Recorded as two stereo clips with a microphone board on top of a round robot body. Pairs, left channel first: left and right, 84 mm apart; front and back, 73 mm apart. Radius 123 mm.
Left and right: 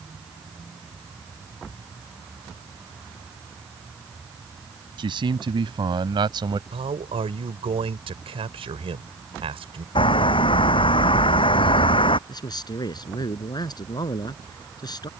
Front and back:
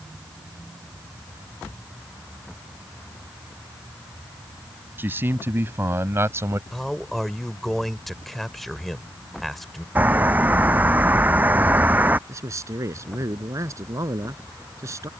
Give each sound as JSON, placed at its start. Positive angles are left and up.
{"t": 5.0, "sound": "a man speaking", "azimuth_deg": -120}
{"t": 6.7, "sound": "a man speaking", "azimuth_deg": -90}
{"t": 9.9, "sound": "a bird", "azimuth_deg": 110}
{"t": 12.3, "sound": "a man speaking", "azimuth_deg": 130}